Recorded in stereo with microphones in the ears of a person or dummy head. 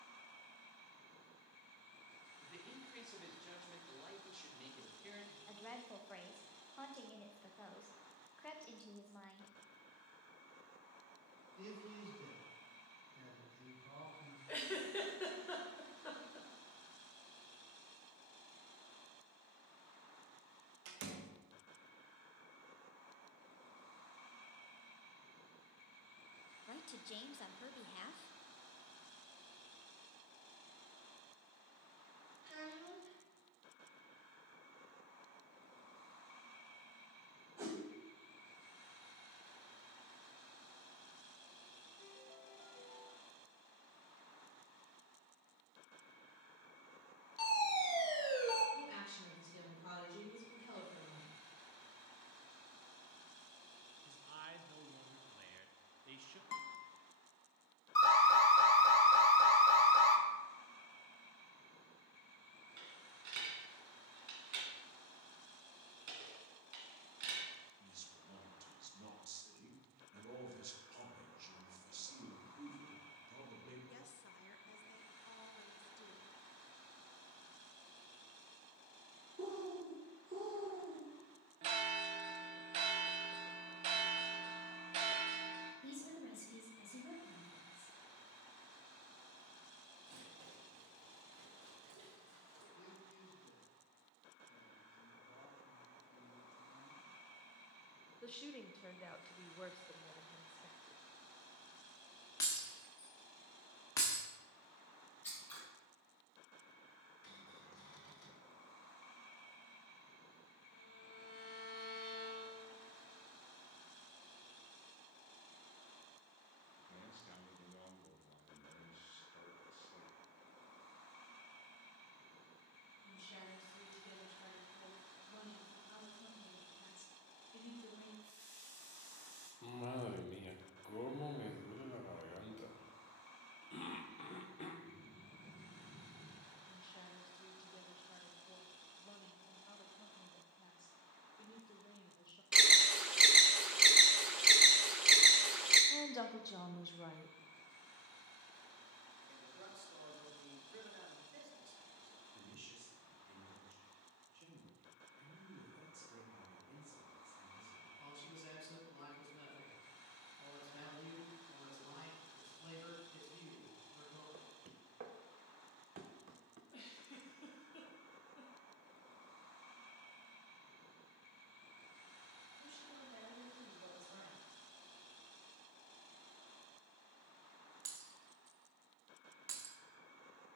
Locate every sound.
2.4 s a man speaking: 5° right (ahead or behind), 1.6 m
5.5 s a woman speaking: 10° left (ahead or behind), 1.0 m
11.6 s a man speaking: 60° right (ahead or behind), 4 m
14.5 s a giggle: 10° left (ahead or behind), 1.2 m
20.9 s a door slam: 65° right (ahead or behind), 1.1 m
26.7 s a woman speaking: 40° left (ahead or behind), 0.5 m
32.4 s a child speaking: 5° right (ahead or behind), 4 m
37.6 s a whoosh: 15° right (ahead or behind), 1.4 m
42.0 s a piano: 20° left (ahead or behind), 0.8 m
47.4 s a fire alarm: 25° left (ahead or behind), 2.0 m
48.7 s a woman speaking: 80° left, 4 m
54.0 s a man speaking: 45° right (ahead or behind), 0.6 m
56.5 s a guitar: 60° left (ahead or behind), 0.8 m
58.0 s an alarm: 15° left (ahead or behind), 1.4 m
62.8 s a dropped coin: 50° right (ahead or behind), 2.0 m
67.8 s a man speaking: 55° right (ahead or behind), 1.7 m
73.9 s a woman speaking: 55° left (ahead or behind), 0.7 m
79.4 s a bird: 20° right (ahead or behind), 1.1 m
81.6 s a bell: 25° right (ahead or behind), 0.6 m
85.8 s a woman speaking: 55° left (ahead or behind), 2.5 m
90.1 s a rattle: 35° right (ahead or behind), 4 m
92.7 s a man speaking: 65° left (ahead or behind), 2.5 m
98.2 s a woman speaking: 5° left (ahead or behind), 0.6 m
102.4 s breaking glass: 15° left (ahead or behind), 0.8 m
105.2 s scissors: 15° left (ahead or behind), 3 m
107.2 s a cupboard door: 80° left, 4 m
110.7 s a violin: 60° left (ahead or behind), 1.6 m
116.8 s a man speaking: 35° left (ahead or behind), 1.0 m
123.0 s a woman speaking: 70° left (ahead or behind), 2 m
128.2 s a running tap: 15° left (ahead or behind), 2.5 m
129.6 s a cough: 35° left (ahead or behind), 1.0 m
134.8 s breathing: 25° left (ahead or behind), 2.5 m
136.7 s a woman speaking: 20° left (ahead or behind), 0.9 m
142.5 s an alarm: 5° right (ahead or behind), 0.7 m
145.9 s a woman speaking: 15° left (ahead or behind), 0.6 m
149.2 s a man speaking: 85° right, 2.5 m
152.3 s a woman speaking: 50° right (ahead or behind), 1.9 m
158.0 s a man speaking: 80° left, 4 m
164.3 s knocking: 40° right (ahead or behind), 0.7 m
166.7 s a giggle: 25° left (ahead or behind), 1.2 m
172.6 s a woman speaking: 65° right (ahead or behind), 2.5 m
177.8 s breaking glass: 20° right (ahead or behind), 0.8 m